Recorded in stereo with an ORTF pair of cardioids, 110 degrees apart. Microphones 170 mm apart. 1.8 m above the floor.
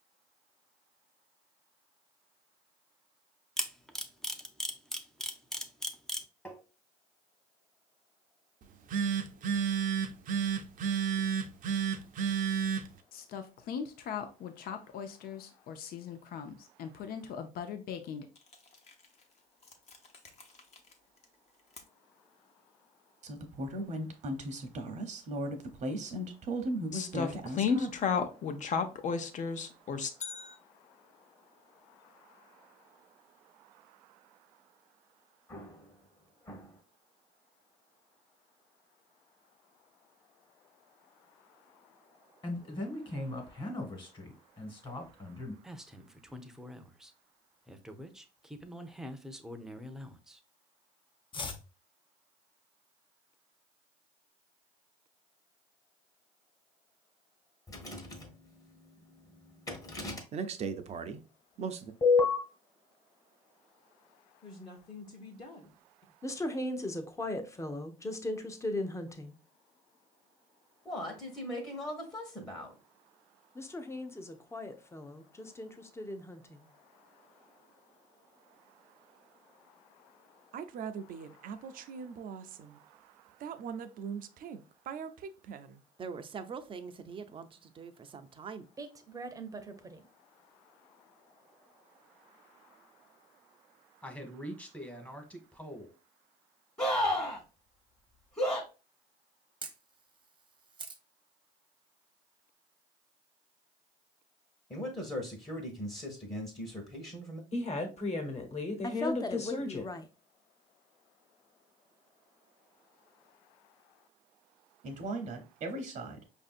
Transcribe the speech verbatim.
Stuff cleaned trout with chopped oysters or seasoned crumbs and put into a buttered baking dish. So the porter went unto Sir Darras, lord of the place, and told him who was there to ask. Stuff cleaned trout with chopped oysters or... And then we came up Hanover Street and stopped under... Asked him for twenty-four hours, after which keep him on half his ordinary allowance. The next day, the party, most of them... There's nothing to be done. Mister Haynes is a quiet fellow, just interested in hunting. What is he making all the fuss about? Mister Haynes is a quiet fellow, just interested in hunting. I'd rather be an apple tree in blossom. That one that blooms pink by our pig pen. There were several things that he had wanted to do for some time. Baked bread and butter pudding. I had reached the Antarctic pole. In what does our security consist against usurpation from the... He had preeminently the I hand of the surgeon. Right. Entwined on every side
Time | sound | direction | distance
3.6 | a camera shutter | 5° left | 0.5 m
6.5 | tapping | 10° left | 1.0 m
8.6 | a phone buzzing | 55° right | 0.6 m
13.1 | a woman speaking | 65° left | 0.6 m
18.4 | crushing | 40° left | 0.9 m
23.2 | a woman speaking | 50° right | 0.8 m
26.9 | a woman speaking | 50° left | 0.7 m
30.2 | a bell | 50° left | 0.7 m
35.5 | an explosion | 20° left | 1.0 m
42.4 | a man speaking | 30° left | 1.5 m
45.6 | a man speaking | 5° right | 0.7 m
51.3 | chopping | 30° left | 0.6 m
57.7 | a rattle | 20° left | 1.0 m
60.3 | a man speaking | 45° right | 0.6 m
62.0 | an alarm | 35° left | 1.5 m
64.4 | a woman speaking | 35° left | 1.0 m
66.2 | a woman speaking | 20° left | 0.7 m
70.8 | a woman speaking | 25° left | 1.1 m
73.5 | a woman speaking | 15° left | 0.7 m
80.5 | a woman speaking | 60° right | 0.5 m
86.0 | a woman speaking | 35° right | 0.5 m
88.8 | a woman speaking | 20° right | 0.7 m
94.0 | a man speaking | 10° left | 1.0 m
96.8 | a scream | 15° left | 1.1 m
99.6 | a camera shutter | 30° right | 0.8 m
104.7 | a man speaking | 20° left | 1.0 m
107.5 | a woman speaking | 40° left | 1.3 m
108.8 | a woman speaking | 25° left | 0.6 m
114.8 | a man speaking | 55° right | 0.8 m